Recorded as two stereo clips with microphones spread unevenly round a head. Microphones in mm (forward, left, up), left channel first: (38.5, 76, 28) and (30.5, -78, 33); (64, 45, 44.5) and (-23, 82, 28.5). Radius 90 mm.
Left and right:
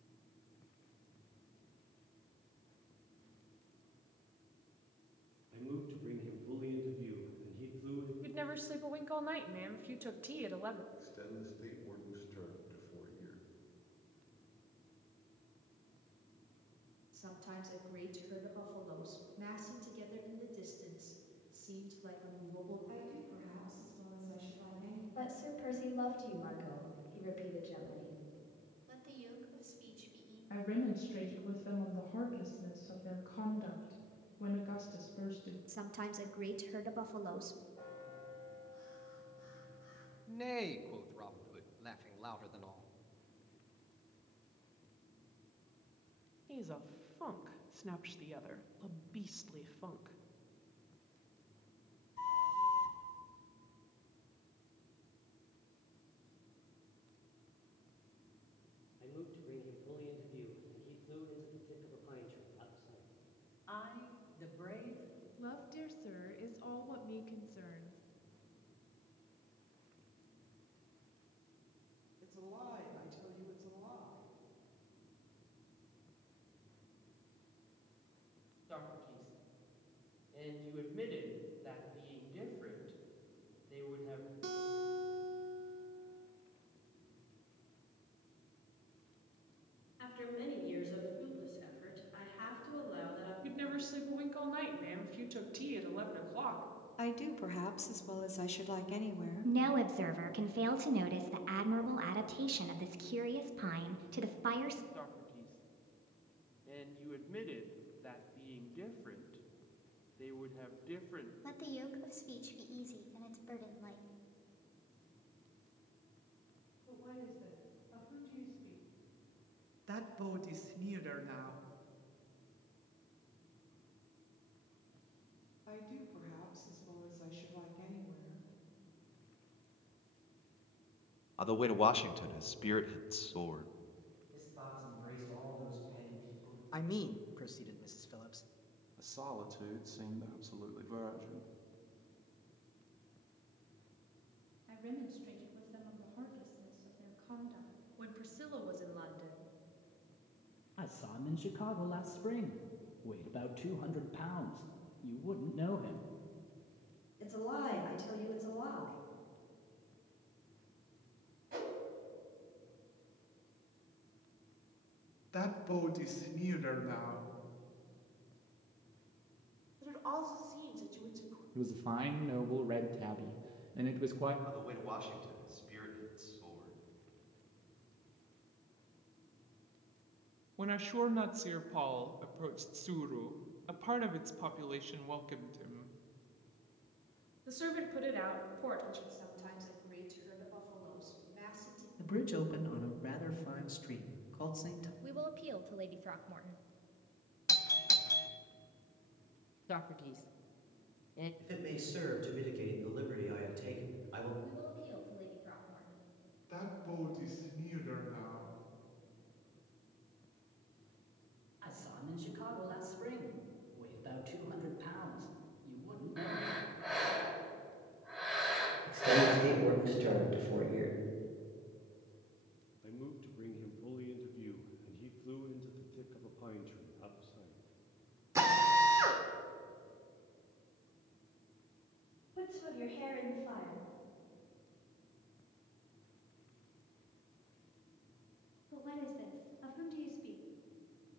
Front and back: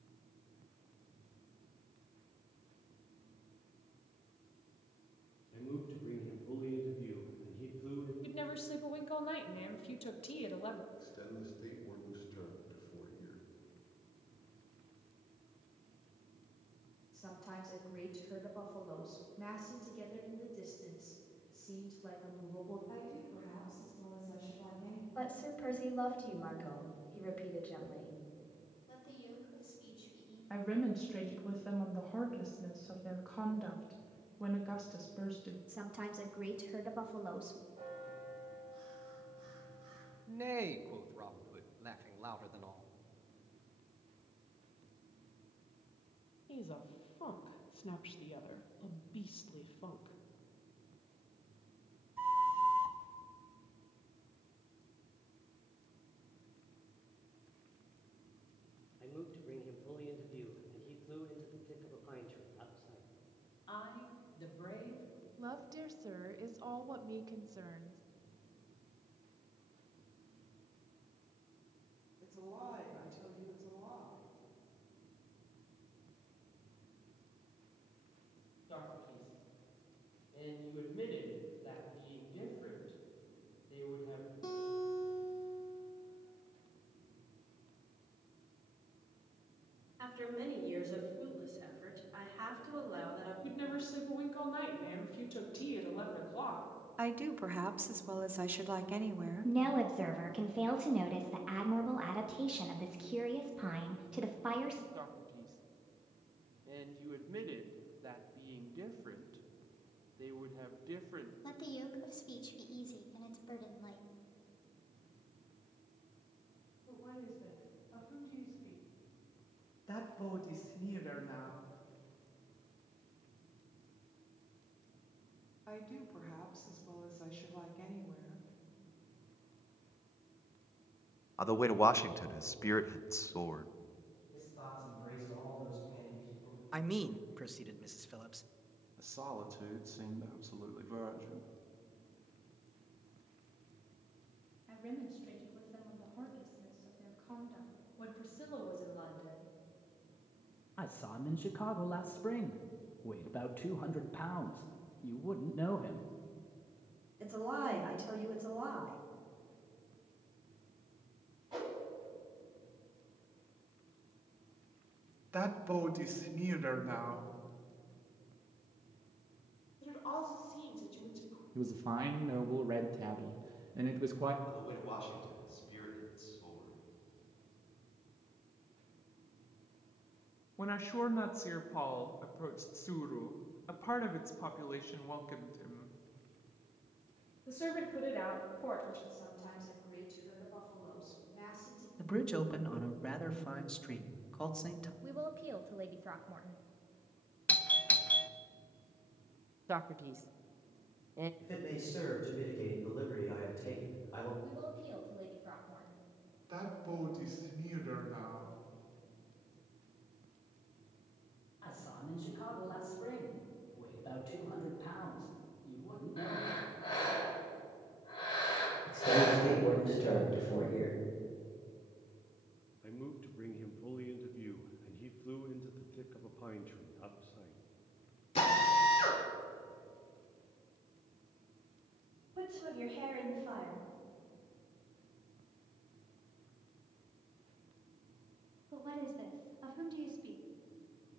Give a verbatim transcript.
I moved to bring him fully into view, and he flew in. You'd never sleep a wink all night, ma'am, if you took tea at eleven. Extend the state warden's term to four years. Sometimes a great herd of buffaloes massing together in the distance seemed like a movable I do, perhaps, as well as I should love me. But Sir Percy loved you, Margot, he repeated gently. Let the yoke of speech be eaten. I remonstrated with them on the heartlessness of their conduct when Augustus burst in. Sometimes a great herd of buffaloes. Nay, quoth Robin Hood, laughing louder than all. He's a funk, snapped the other, a beastly funk. I moved to bring him fully into view, and he flew into the thick of a pine tree out of sight. I, the brave. Love, dear sir, is all what me concerns. It's a lie, I tell you it's a lie. Doctor Casey, and you admitted that being different, they would have... After many years of fruitless effort, I have to allow that I... You'd never sleep a wink all night, ma'am, if you took tea at eleven o'clock. I do, perhaps, as well as I should like anywhere. No observer can fail to notice the admirable adaptation of this curious pine to the fires... Doctor Casey, and you admitted that being different, they would have different... Let the yoke of speech be easy and its burden light. But what is this? Of whom do you speak? That boat is nearer now. I do, perhaps, as well as I should like anywhere. On the way to Washington, his spirit had soared. His thoughts embraced all those petty people. I mean, proceeded Missus Phillips, the solitude seemed absolutely virgin. I remonstrated with them on the heartlessness of their conduct. When Priscilla was in London. I saw him in Chicago last spring. Weighed about two hundred pounds. You wouldn't know him. It's a lie, I tell you it's a lie. That boat is nearer now. But it also seems that you went to... He was a fine, noble red tabby, and it was quite... On the way to Washington, his spirit had soared. When Ashur-natsir Pal approached Suru, a part of its population welcomed him. The servant put it out of port, which was sometimes a great herd of buffaloes. Massive... The bridge opened on a rather fine street called Saint Thomas. We will appeal to Lady Throckmorton. Socrates. And if it may serve to mitigate the liberty I have taken, I will... We will appeal to Lady Throckmorton. That boat is nearer now. I saw him in Chicago last spring. Weighed about two hundred pounds. You wouldn't know him. Extend the state warden's term to four years. I moved to bring him fully into view, and he flew into the thick of a pine tree out of sight. Put some of your hair in the fire. But what is this? Of whom do you speak?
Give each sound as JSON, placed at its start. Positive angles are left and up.
{"t": 5.5, "sound": "a man speaking", "azimuth_deg": -40, "distance_m": 1.7}
{"t": 8.2, "sound": "a woman speaking", "azimuth_deg": -15, "distance_m": 1.0}
{"t": 10.9, "sound": "a man speaking", "azimuth_deg": 20, "distance_m": 2.5}
{"t": 17.1, "sound": "a woman speaking", "azimuth_deg": -115, "distance_m": 3.0}
{"t": 22.9, "sound": "a woman speaking", "azimuth_deg": -75, "distance_m": 4.5}
{"t": 25.1, "sound": "a woman speaking", "azimuth_deg": 55, "distance_m": 3.0}
{"t": 28.9, "sound": "a woman speaking", "azimuth_deg": -65, "distance_m": 2.5}
{"t": 30.5, "sound": "a woman speaking", "azimuth_deg": 70, "distance_m": 1.2}
{"t": 35.7, "sound": "a woman speaking", "azimuth_deg": -125, "distance_m": 0.8}
{"t": 37.8, "sound": "a bell", "azimuth_deg": 155, "distance_m": 5.0}
{"t": 40.3, "sound": "a man speaking", "azimuth_deg": 175, "distance_m": 0.6}
{"t": 46.5, "sound": "a woman speaking", "azimuth_deg": -5, "distance_m": 0.7}
{"t": 52.2, "sound": "a flute", "azimuth_deg": 90, "distance_m": 1.4}
{"t": 59.0, "sound": "a man speaking", "azimuth_deg": 60, "distance_m": 1.1}
{"t": 63.7, "sound": "a woman speaking", "azimuth_deg": 15, "distance_m": 1.9}
{"t": 65.4, "sound": "a woman speaking", "azimuth_deg": 110, "distance_m": 0.8}
{"t": 72.2, "sound": "a woman speaking", "azimuth_deg": -145, "distance_m": 2.5}
{"t": 78.7, "sound": "a man speaking", "azimuth_deg": -5, "distance_m": 4.0}
{"t": 84.4, "sound": "a guitar", "azimuth_deg": -85, "distance_m": 0.7}
{"t": 90.0, "sound": "a woman speaking", "azimuth_deg": 105, "distance_m": 5.0}
{"t": 93.4, "sound": "a woman speaking", "azimuth_deg": -70, "distance_m": 1.4}
{"t": 97.0, "sound": "a woman speaking", "azimuth_deg": 105, "distance_m": 1.0}
{"t": 99.4, "sound": "a woman speaking", "azimuth_deg": -120, "distance_m": 0.8}
{"t": 104.9, "sound": "a man speaking", "azimuth_deg": 165, "distance_m": 0.9}
{"t": 111.4, "sound": "a woman speaking", "azimuth_deg": 15, "distance_m": 1.3}
{"t": 116.9, "sound": "a woman speaking", "azimuth_deg": 20, "distance_m": 3.5}
{"t": 119.9, "sound": "a man speaking", "azimuth_deg": -90, "distance_m": 0.9}
{"t": 125.7, "sound": "a woman speaking", "azimuth_deg": 60, "distance_m": 1.3}
{"t": 131.4, "sound": "a man speaking", "azimuth_deg": 45, "distance_m": 0.5}
{"t": 134.3, "sound": "a man speaking", "azimuth_deg": -35, "distance_m": 4.0}
{"t": 136.7, "sound": "a man speaking", "azimuth_deg": 90, "distance_m": 0.6}
{"t": 139.0, "sound": "a man speaking", "azimuth_deg": -160, "distance_m": 0.8}
{"t": 144.7, "sound": "a woman speaking", "azimuth_deg": -125, "distance_m": 1.3}
{"t": 148.0, "sound": "a woman speaking", "azimuth_deg": -75, "distance_m": 1.4}
{"t": 150.8, "sound": "a man speaking", "azimuth_deg": 50, "distance_m": 0.7}
{"t": 157.2, "sound": "a woman speaking", "azimuth_deg": 90, "distance_m": 2.0}
{"t": 161.5, "sound": "a whoosh", "azimuth_deg": -135, "distance_m": 2.0}
{"t": 165.3, "sound": "a man speaking", "azimuth_deg": 90, "distance_m": 1.4}
{"t": 169.8, "sound": "a woman speaking", "azimuth_deg": -25, "distance_m": 2.0}
{"t": 171.6, "sound": "a man speaking", "azimuth_deg": -155, "distance_m": 0.5}
{"t": 174.4, "sound": "a man speaking", "azimuth_deg": -10, "distance_m": 3.0}
{"t": 180.6, "sound": "a woman speaking", "azimuth_deg": -85, "distance_m": 0.6}
{"t": 187.5, "sound": "a woman speaking", "azimuth_deg": -95, "distance_m": 1.5}
{"t": 189.1, "sound": "a woman speaking", "azimuth_deg": -65, "distance_m": 3.5}
{"t": 192.0, "sound": "a man speaking", "azimuth_deg": 60, "distance_m": 1.2}
{"t": 195.0, "sound": "a woman speaking", "azimuth_deg": -140, "distance_m": 0.5}
{"t": 197.5, "sound": "a doorbell", "azimuth_deg": 50, "distance_m": 0.7}
{"t": 199.7, "sound": "a man speaking", "azimuth_deg": 105, "distance_m": 0.5}
{"t": 201.4, "sound": "a man speaking", "azimuth_deg": -90, "distance_m": 3.0}
{"t": 204.4, "sound": "a woman speaking", "azimuth_deg": 125, "distance_m": 5.0}
{"t": 206.5, "sound": "a man speaking", "azimuth_deg": 130, "distance_m": 1.9}
{"t": 211.6, "sound": "a man speaking", "azimuth_deg": -75, "distance_m": 2.5}
{"t": 216.2, "sound": "breathing", "azimuth_deg": -5, "distance_m": 2.5}
{"t": 218.9, "sound": "a man speaking", "azimuth_deg": -65, "distance_m": 3.0}
{"t": 222.8, "sound": "a man speaking", "azimuth_deg": 55, "distance_m": 0.7}
{"t": 228.3, "sound": "a drill", "azimuth_deg": -25, "distance_m": 1.9}
{"t": 232.3, "sound": "a woman speaking", "azimuth_deg": 135, "distance_m": 3.0}
{"t": 238.7, "sound": "a woman speaking", "azimuth_deg": 120, "distance_m": 1.8}